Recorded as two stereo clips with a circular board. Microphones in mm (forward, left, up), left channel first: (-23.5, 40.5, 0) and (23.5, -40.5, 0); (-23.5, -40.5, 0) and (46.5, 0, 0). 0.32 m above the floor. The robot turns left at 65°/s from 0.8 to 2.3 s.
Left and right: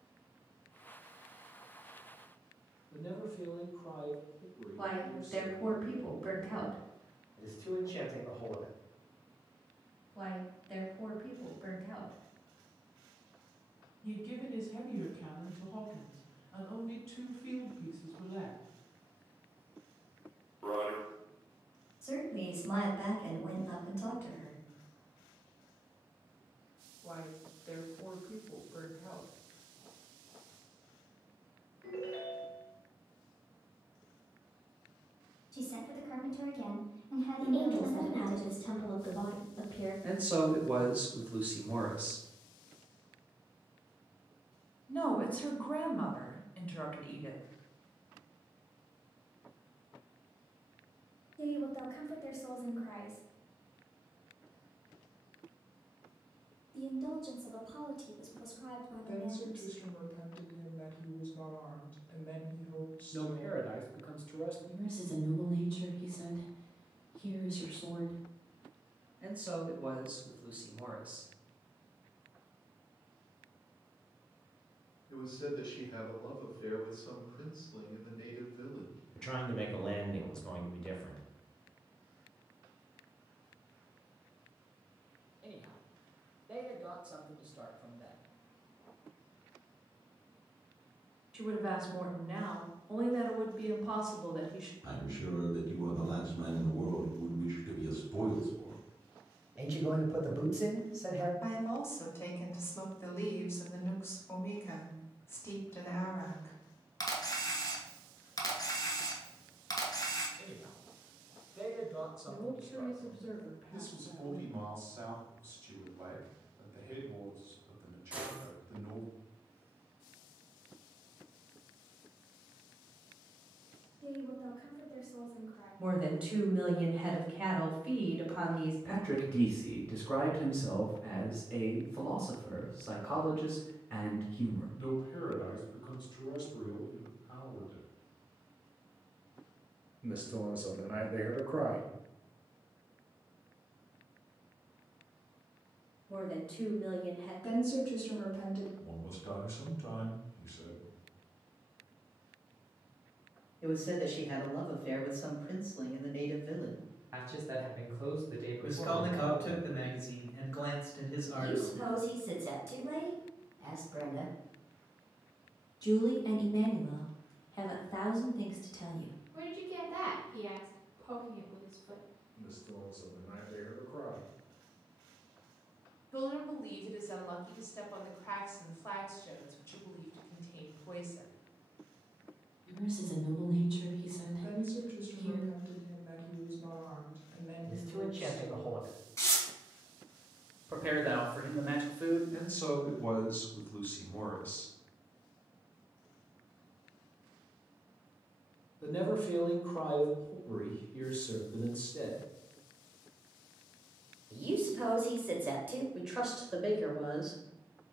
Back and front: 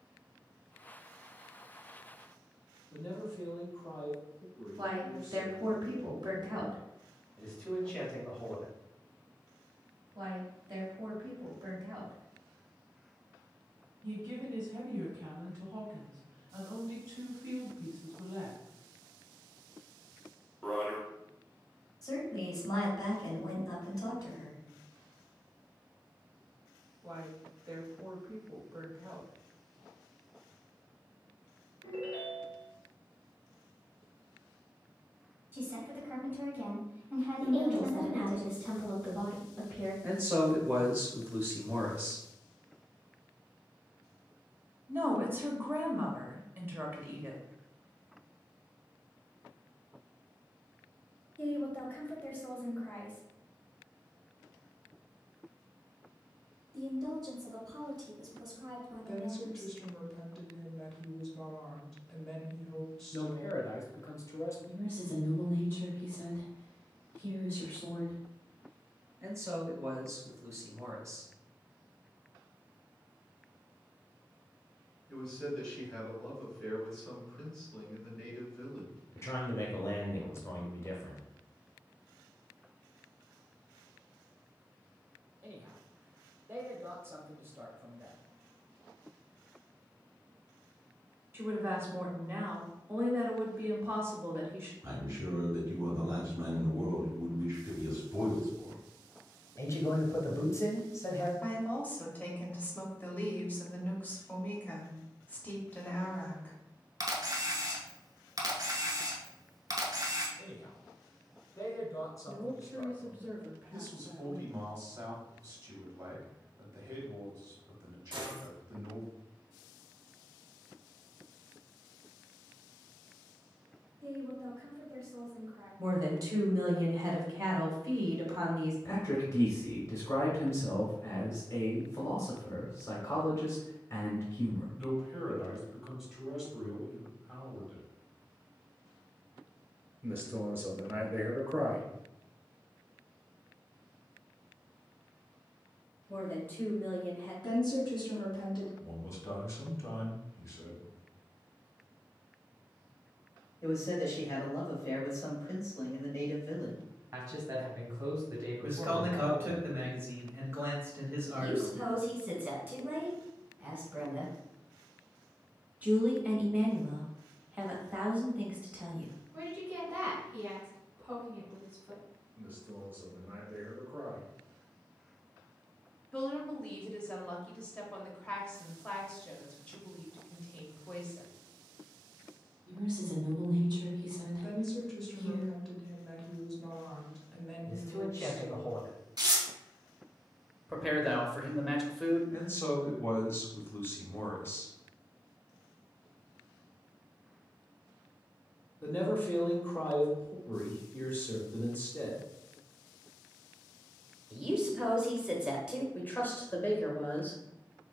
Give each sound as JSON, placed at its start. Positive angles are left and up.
{"t": 2.9, "sound": "a man speaking", "azimuth_deg": 145, "distance_m": 2.0}
{"t": 4.8, "sound": "a woman speaking", "azimuth_deg": 40, "distance_m": 2.0}
{"t": 7.4, "sound": "a man speaking", "azimuth_deg": 135, "distance_m": 1.6}
{"t": 10.2, "sound": "a woman speaking", "azimuth_deg": 35, "distance_m": 1.8}
{"t": 14.0, "sound": "a woman speaking", "azimuth_deg": 55, "distance_m": 2.0}
{"t": 20.6, "sound": "a man speaking", "azimuth_deg": 155, "distance_m": 0.8}
{"t": 22.0, "sound": "a woman speaking", "azimuth_deg": 175, "distance_m": 2.5}
{"t": 27.0, "sound": "a woman speaking", "azimuth_deg": 55, "distance_m": 1.6}
{"t": 31.8, "sound": "a ringtone", "azimuth_deg": 180, "distance_m": 2.0}
{"t": 35.5, "sound": "a woman speaking", "azimuth_deg": 90, "distance_m": 2.0}
{"t": 37.4, "sound": "a woman speaking", "azimuth_deg": 130, "distance_m": 1.5}
{"t": 40.0, "sound": "a man speaking", "azimuth_deg": -5, "distance_m": 1.3}
{"t": 44.9, "sound": "a woman speaking", "azimuth_deg": 65, "distance_m": 0.9}
{"t": 51.4, "sound": "a woman speaking", "azimuth_deg": 155, "distance_m": 1.3}
{"t": 56.7, "sound": "a woman speaking", "azimuth_deg": 30, "distance_m": 1.5}
{"t": 59.1, "sound": "a woman speaking", "azimuth_deg": 135, "distance_m": 1.1}
{"t": 63.1, "sound": "a man speaking", "azimuth_deg": -170, "distance_m": 1.2}
{"t": 64.7, "sound": "a woman speaking", "azimuth_deg": 175, "distance_m": 1.6}
{"t": 69.2, "sound": "a man speaking", "azimuth_deg": 5, "distance_m": 1.4}
{"t": 75.1, "sound": "a man speaking", "azimuth_deg": 130, "distance_m": 2.0}
{"t": 79.2, "sound": "a man speaking", "azimuth_deg": -165, "distance_m": 1.0}
{"t": 85.4, "sound": "a man speaking", "azimuth_deg": 5, "distance_m": 1.1}
{"t": 91.3, "sound": "a woman speaking", "azimuth_deg": 20, "distance_m": 1.2}
{"t": 94.8, "sound": "a man speaking", "azimuth_deg": -10, "distance_m": 2.0}
{"t": 99.6, "sound": "a man speaking", "azimuth_deg": -135, "distance_m": 1.0}
{"t": 101.4, "sound": "a woman speaking", "azimuth_deg": 155, "distance_m": 1.1}
{"t": 107.0, "sound": "a camera shutter", "azimuth_deg": 70, "distance_m": 0.8}
{"t": 110.4, "sound": "a man speaking", "azimuth_deg": -145, "distance_m": 1.4}
{"t": 112.3, "sound": "a woman speaking", "azimuth_deg": 15, "distance_m": 1.4}
{"t": 113.7, "sound": "a man speaking", "azimuth_deg": -5, "distance_m": 1.6}
{"t": 118.1, "sound": "a gunshot", "azimuth_deg": 15, "distance_m": 0.8}
{"t": 124.0, "sound": "a woman speaking", "azimuth_deg": 65, "distance_m": 1.9}
{"t": 125.8, "sound": "a woman speaking", "azimuth_deg": 15, "distance_m": 1.4}
{"t": 128.8, "sound": "a man speaking", "azimuth_deg": 180, "distance_m": 1.2}
{"t": 134.8, "sound": "a man speaking", "azimuth_deg": 115, "distance_m": 1.9}
{"t": 140.0, "sound": "a man speaking", "azimuth_deg": -5, "distance_m": 1.0}
{"t": 146.1, "sound": "a woman speaking", "azimuth_deg": -175, "distance_m": 1.4}
{"t": 147.4, "sound": "a woman speaking", "azimuth_deg": -165, "distance_m": 2.0}
{"t": 148.8, "sound": "a man speaking", "azimuth_deg": 170, "distance_m": 1.4}
{"t": 153.6, "sound": "a man speaking", "azimuth_deg": 175, "distance_m": 2.0}
{"t": 157.1, "sound": "a man speaking", "azimuth_deg": 0, "distance_m": 2.0}
{"t": 158.6, "sound": "a man speaking", "azimuth_deg": 75, "distance_m": 1.3}
{"t": 161.3, "sound": "a woman speaking", "azimuth_deg": -20, "distance_m": 1.8}
{"t": 165.8, "sound": "a woman speaking", "azimuth_deg": 100, "distance_m": 1.2}
{"t": 169.3, "sound": "a woman speaking", "azimuth_deg": -20, "distance_m": 1.5}
{"t": 172.3, "sound": "a man speaking", "azimuth_deg": 80, "distance_m": 1.0}
{"t": 176.1, "sound": "a woman speaking", "azimuth_deg": 150, "distance_m": 1.0}
{"t": 182.7, "sound": "a woman speaking", "azimuth_deg": 20, "distance_m": 1.8}
{"t": 184.4, "sound": "a woman speaking", "azimuth_deg": -75, "distance_m": 1.3}
{"t": 187.7, "sound": "a man speaking", "azimuth_deg": -140, "distance_m": 1.3}
{"t": 189.2, "sound": "tearing paper", "azimuth_deg": 60, "distance_m": 0.9}
{"t": 190.7, "sound": "a man speaking", "azimuth_deg": -60, "distance_m": 0.9}
{"t": 192.3, "sound": "a man speaking", "azimuth_deg": 175, "distance_m": 1.0}
{"t": 198.8, "sound": "a man speaking", "azimuth_deg": 170, "distance_m": 1.0}
{"t": 204.3, "sound": "a woman speaking", "azimuth_deg": -35, "distance_m": 0.9}
{"t": 205.9, "sound": "a woman speaking", "azimuth_deg": -140, "distance_m": 0.9}